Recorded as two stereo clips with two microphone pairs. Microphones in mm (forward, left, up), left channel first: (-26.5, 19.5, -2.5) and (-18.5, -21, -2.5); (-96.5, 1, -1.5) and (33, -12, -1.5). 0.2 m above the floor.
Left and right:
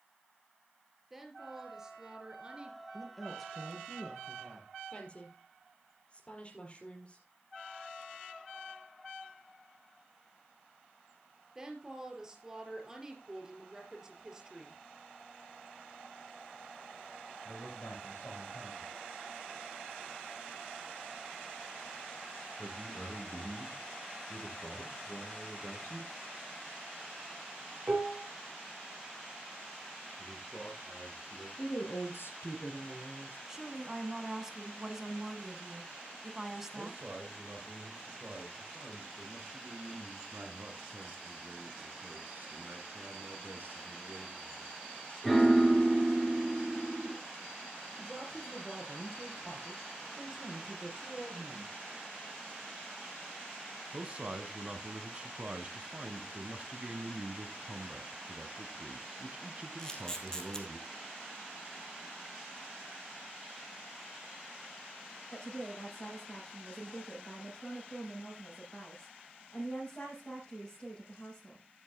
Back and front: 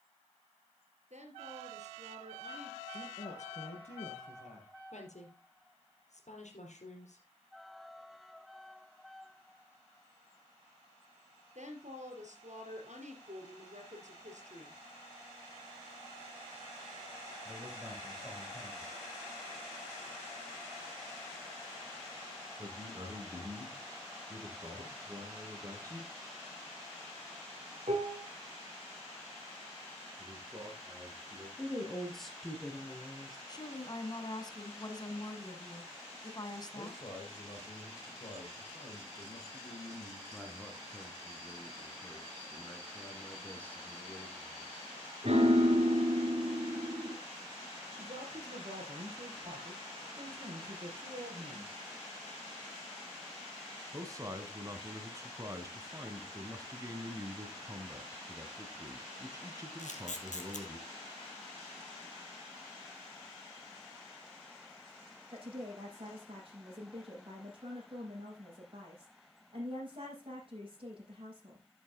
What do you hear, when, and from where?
1.1 s a woman speaking: 5° left, 3.5 m; by 2.8 s 25° right, 2.5 m
2.9 s a woman speaking: 170° right, 4.5 m
4.9 s a woman speaking: 160° left, 4 m
11.6 s a woman speaking: 5° right, 4 m
17.4 s a man speaking: 80° left, 8.5 m
22.6 s a man speaking: 55° left, 6.5 m
27.9 s dishes clattering: 20° right, 2.5 m
30.2 s a man speaking: 50° left, 4.5 m
31.6 s a woman speaking: 85° left, 3.5 m
33.5 s a woman speaking: 155° right, 1.5 m
36.8 s a man speaking: 140° right, 5 m
40.3 s a man speaking: 110° right, 2.5 m
45.2 s a piano: 20° left, 2.5 m
48.0 s a man speaking: 20° left, 4.5 m
53.9 s a man speaking: 50° right, 1.2 m
59.8 s a camera shutter: 175° left, 2.5 m
65.3 s a woman speaking: 40° left, 7 m